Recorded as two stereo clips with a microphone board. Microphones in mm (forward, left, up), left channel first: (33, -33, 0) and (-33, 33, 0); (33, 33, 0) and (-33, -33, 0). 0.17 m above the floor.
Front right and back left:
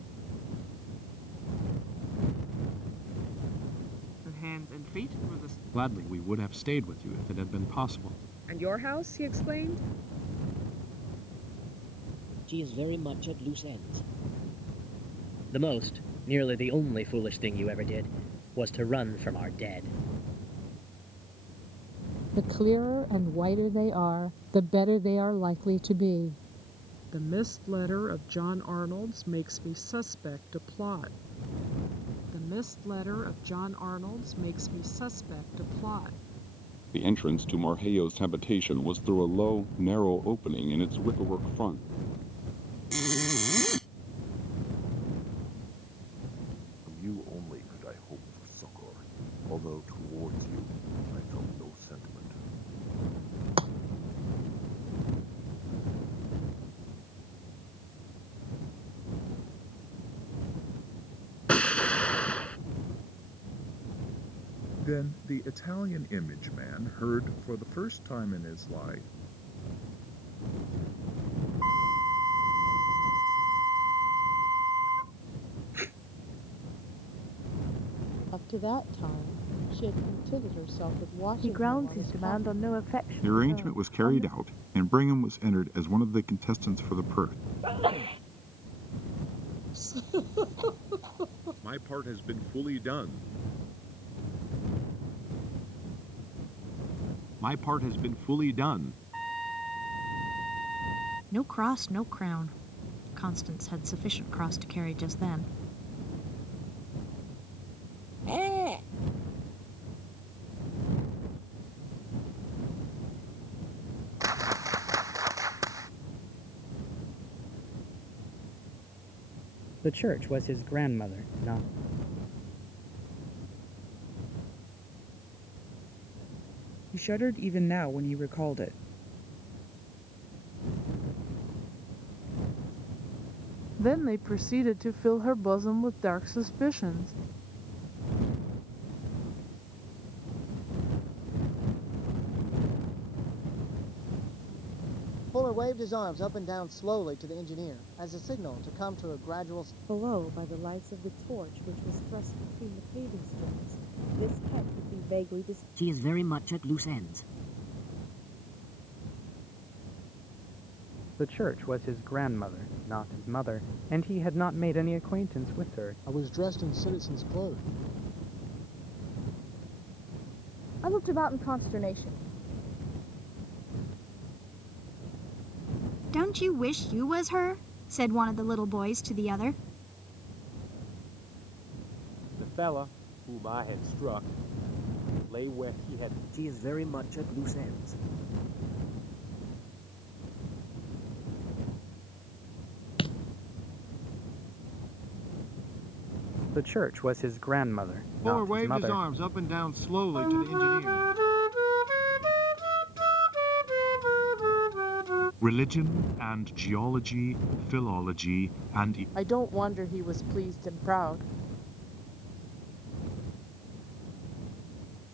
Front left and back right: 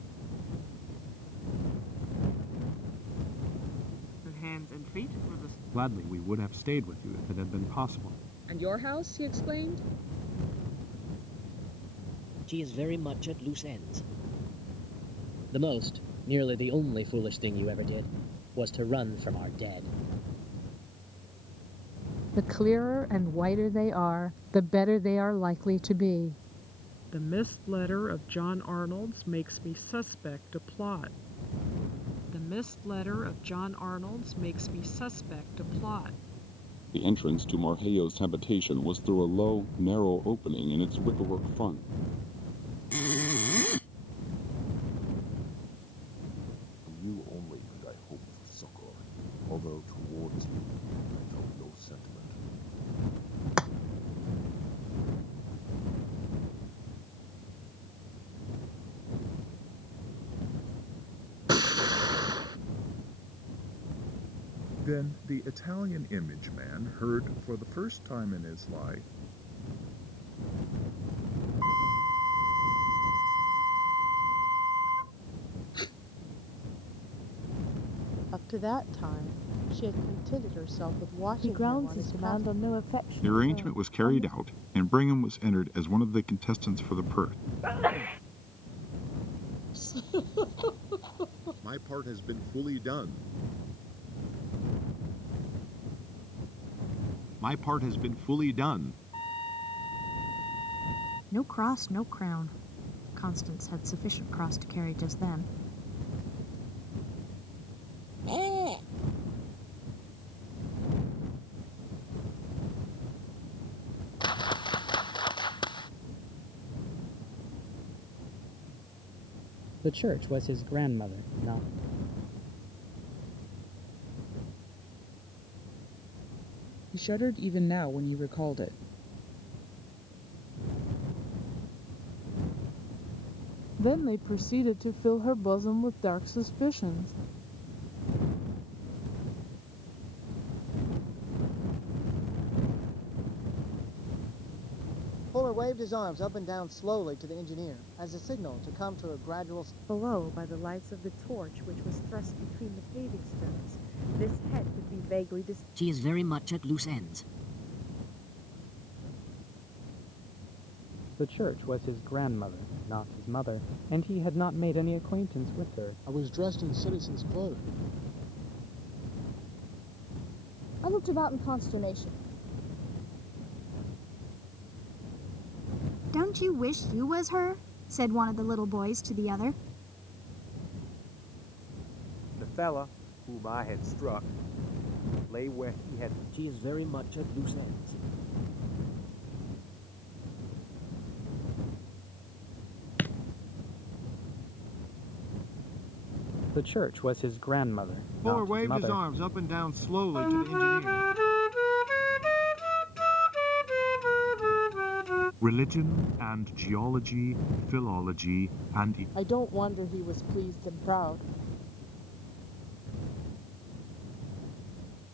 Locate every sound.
4.2 s a woman speaking: 95° left; by 5.6 s 10° left
5.7 s a man speaking: 130° right
8.5 s a woman speaking: 170° right
12.5 s a man speaking: 140° left
15.5 s a man speaking: 120° right
22.4 s a woman speaking: 145° left
27.1 s a woman speaking: 110° left
32.3 s a woman speaking: 120° left
36.9 s a man speaking: 30° left
42.9 s a zipper: 30° left
46.9 s a man speaking: 65° left
53.6 s chopping: 145° left
61.5 s an explosion: 120° right
64.8 s a man speaking: 90° right
71.6 s a trumpet: straight behind
75.7 s tape being pulled: 70° left
78.3 s a woman speaking: 45° right
81.4 s a woman speaking: 25° left
83.2 s a man speaking: 115° left
87.6 s a sneeze: 155° left
89.7 s a giggle: 85° left
91.6 s a man speaking: 165° right
97.4 s a man speaking: 160° left
99.1 s a trumpet: 40° left
101.3 s a woman speaking: 50° left
108.3 s a squeak: 155° right
114.2 s a whoosh: 80° left
119.8 s a man speaking: 110° right
126.9 s a woman speaking: 15° left
133.8 s a woman speaking: 55° left
145.3 s a man speaking: straight ahead
149.9 s a woman speaking: 130° left
155.8 s a man speaking: 45° right
161.2 s a man speaking: 30° left
166.1 s a man speaking: 95° right
170.8 s a woman speaking: 25° left
176.1 s a woman speaking: 135° right
182.4 s a man speaking: 100° left
186.3 s a man speaking: 15° left
193.0 s a dropped coin: 25° right
196.6 s a man speaking: 70° left
198.2 s a man speaking: 175° right
200.2 s a flute: 125° left
205.4 s a man speaking: 130° right
209.2 s a woman speaking: 45° left